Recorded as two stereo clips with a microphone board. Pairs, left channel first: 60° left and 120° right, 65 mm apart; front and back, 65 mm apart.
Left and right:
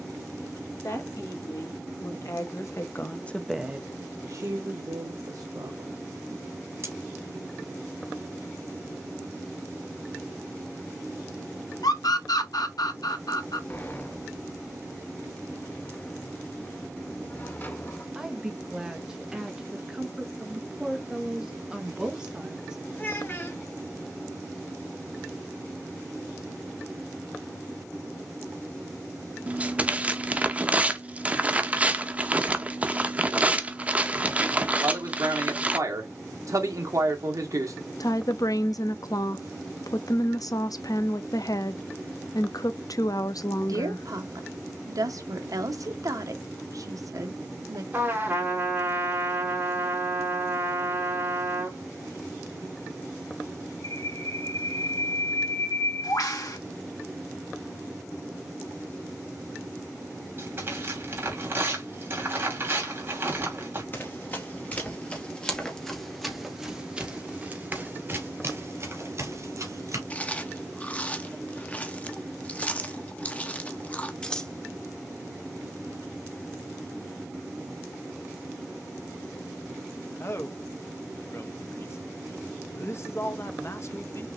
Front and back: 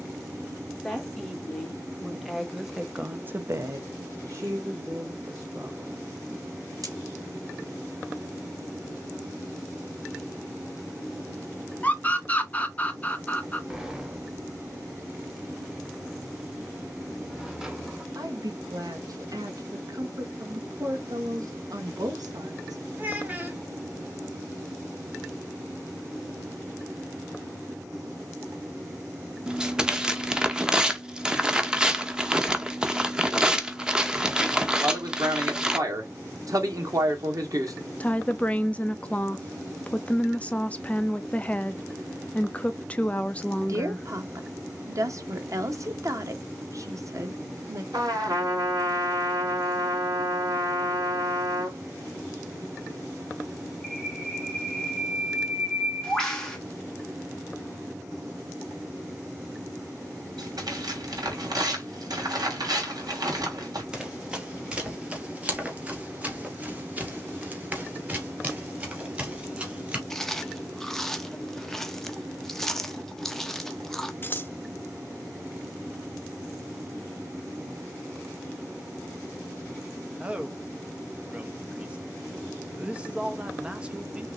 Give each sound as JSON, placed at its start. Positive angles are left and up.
{"t": 0.8, "sound": "a woman speaking", "azimuth_deg": 80, "distance_m": 2.5}
{"t": 6.8, "sound": "cutlery clinking", "azimuth_deg": -165, "distance_m": 3.5}
{"t": 11.8, "sound": "a scream", "azimuth_deg": 65, "distance_m": 1.1}
{"t": 13.7, "sound": "a sliding door", "azimuth_deg": 105, "distance_m": 0.9}
{"t": 18.1, "sound": "a woman speaking", "azimuth_deg": 160, "distance_m": 1.5}
{"t": 22.9, "sound": "a child speaking", "azimuth_deg": 115, "distance_m": 2.0}
{"t": 29.5, "sound": "tearing paper", "azimuth_deg": -125, "distance_m": 0.7}
{"t": 34.8, "sound": "a man speaking", "azimuth_deg": -155, "distance_m": 2.0}
{"t": 38.0, "sound": "a woman speaking", "azimuth_deg": 65, "distance_m": 0.5}
{"t": 43.7, "sound": "a woman speaking", "azimuth_deg": -145, "distance_m": 1.2}
{"t": 47.9, "sound": "a trumpet", "azimuth_deg": -175, "distance_m": 2.5}
{"t": 53.8, "sound": "a bird", "azimuth_deg": 80, "distance_m": 1.8}
{"t": 60.4, "sound": "tearing paper", "azimuth_deg": -175, "distance_m": 3.0}
{"t": 63.9, "sound": "running footsteps", "azimuth_deg": 105, "distance_m": 2.0}
{"t": 70.1, "sound": "chewing", "azimuth_deg": 70, "distance_m": 0.8}
{"t": 74.2, "sound": "scissors", "azimuth_deg": -5, "distance_m": 0.7}
{"t": 80.2, "sound": "a man speaking", "azimuth_deg": 105, "distance_m": 1.1}